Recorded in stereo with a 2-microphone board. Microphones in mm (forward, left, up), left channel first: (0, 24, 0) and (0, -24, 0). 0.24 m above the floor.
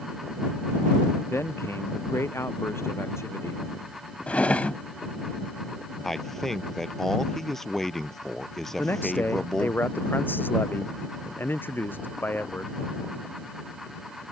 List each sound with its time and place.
1.3 s a man speaking: 75° left (ahead or behind); by 3.7 s 80° left
4.3 s a drawer: 30° left (ahead or behind)
6.0 s a man speaking: 5° left (ahead or behind)
8.8 s a man speaking: 45° left (ahead or behind)